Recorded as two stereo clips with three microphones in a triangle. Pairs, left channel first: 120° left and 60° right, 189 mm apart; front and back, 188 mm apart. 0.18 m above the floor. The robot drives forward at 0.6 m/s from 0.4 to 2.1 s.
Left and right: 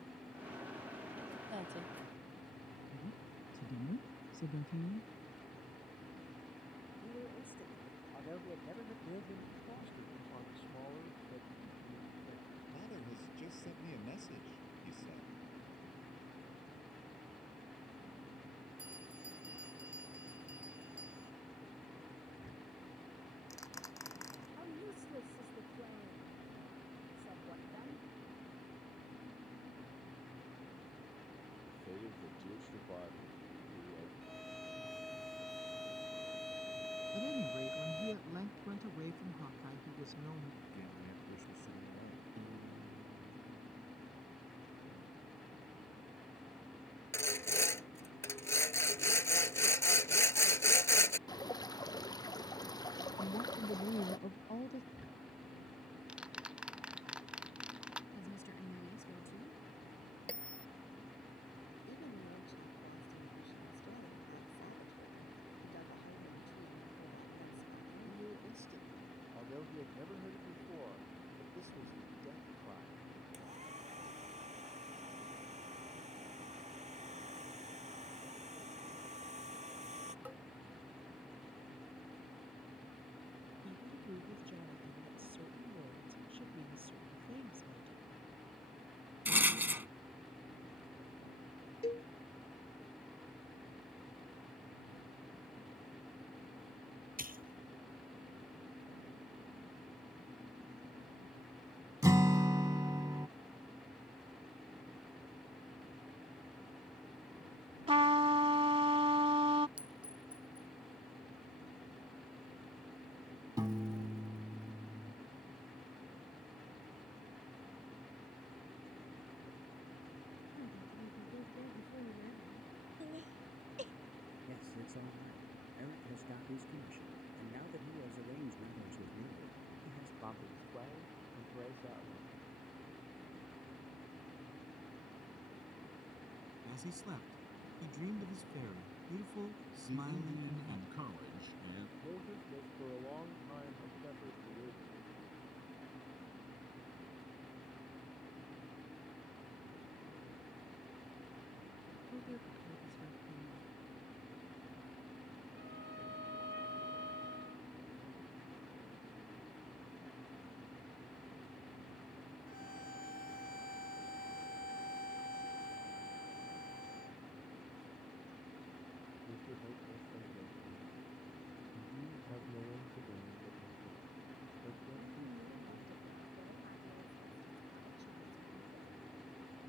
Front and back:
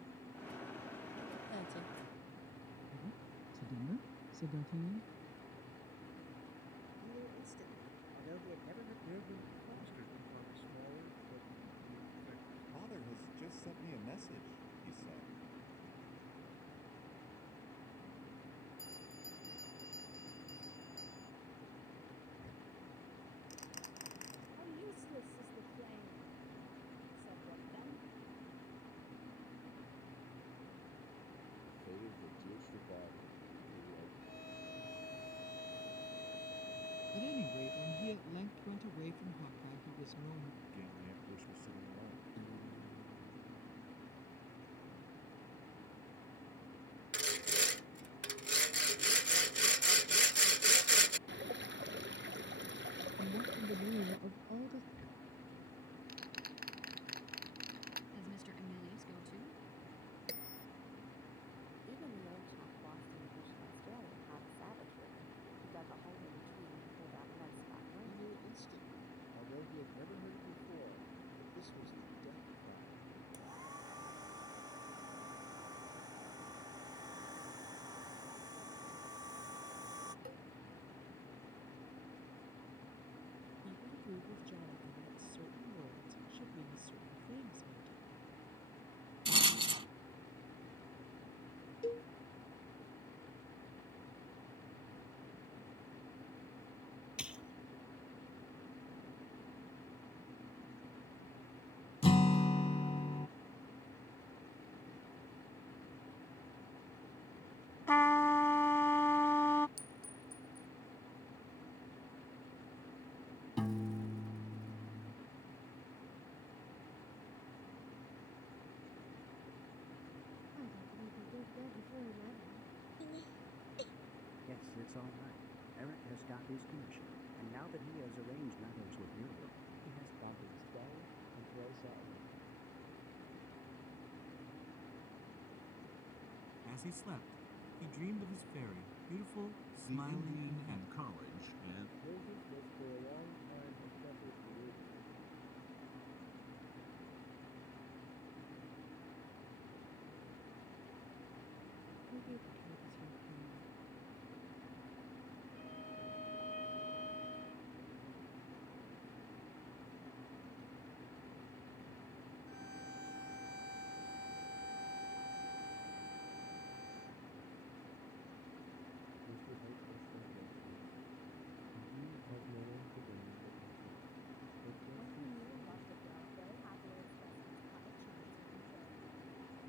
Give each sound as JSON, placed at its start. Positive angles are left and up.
{"t": 1.5, "sound": "a woman speaking", "azimuth_deg": -5}
{"t": 2.9, "sound": "a woman speaking", "azimuth_deg": 120}
{"t": 7.0, "sound": "a man speaking", "azimuth_deg": -160}
{"t": 9.1, "sound": "a man speaking", "azimuth_deg": 180}
{"t": 12.7, "sound": "a man speaking", "azimuth_deg": 75}
{"t": 18.8, "sound": "a bell", "azimuth_deg": -70}
{"t": 22.4, "sound": "ticking", "azimuth_deg": 45}
{"t": 24.6, "sound": "a woman speaking", "azimuth_deg": -130}
{"t": 31.6, "sound": "a man speaking", "azimuth_deg": 30}
{"t": 34.2, "sound": "a violin", "azimuth_deg": 30}
{"t": 37.1, "sound": "a woman speaking", "azimuth_deg": 5}
{"t": 40.6, "sound": "a man speaking", "azimuth_deg": 140}
{"t": 42.4, "sound": "a piano", "azimuth_deg": -10}
{"t": 47.1, "sound": "sawing", "azimuth_deg": -165}
{"t": 51.3, "sound": "dripping", "azimuth_deg": -170}
{"t": 53.2, "sound": "a woman speaking", "azimuth_deg": 175}
{"t": 54.9, "sound": "ticking", "azimuth_deg": -145}
{"t": 58.1, "sound": "a woman speaking", "azimuth_deg": 80}
{"t": 60.3, "sound": "a bell", "azimuth_deg": -160}
{"t": 61.9, "sound": "a woman speaking", "azimuth_deg": 100}
{"t": 68.0, "sound": "a man speaking", "azimuth_deg": 15}
{"t": 73.3, "sound": "a hair dryer", "azimuth_deg": -110}
{"t": 80.2, "sound": "a bell", "azimuth_deg": -140}
{"t": 83.6, "sound": "a woman speaking", "azimuth_deg": -120}
{"t": 89.2, "sound": "a rattle", "azimuth_deg": -135}
{"t": 91.8, "sound": "a cowbell", "azimuth_deg": 60}
{"t": 97.2, "sound": "a splash", "azimuth_deg": -95}
{"t": 102.0, "sound": "a guitar", "azimuth_deg": -5}
{"t": 107.9, "sound": "a trumpet", "azimuth_deg": -65}
{"t": 109.8, "sound": "a clink", "azimuth_deg": -145}
{"t": 113.6, "sound": "a piano", "azimuth_deg": -85}
{"t": 120.5, "sound": "a woman speaking", "azimuth_deg": 110}
{"t": 123.0, "sound": "laughter", "azimuth_deg": -10}
{"t": 124.5, "sound": "a man speaking", "azimuth_deg": -95}
{"t": 130.2, "sound": "a man speaking", "azimuth_deg": -140}
{"t": 136.7, "sound": "a man speaking", "azimuth_deg": -110}
{"t": 139.8, "sound": "a man speaking", "azimuth_deg": -115}
{"t": 142.0, "sound": "a man speaking", "azimuth_deg": 25}
{"t": 152.1, "sound": "a woman speaking", "azimuth_deg": -150}
{"t": 155.6, "sound": "a violin", "azimuth_deg": -45}
{"t": 162.5, "sound": "a violin", "azimuth_deg": 155}
{"t": 169.3, "sound": "a man speaking", "azimuth_deg": -155}
{"t": 174.9, "sound": "a woman speaking", "azimuth_deg": -80}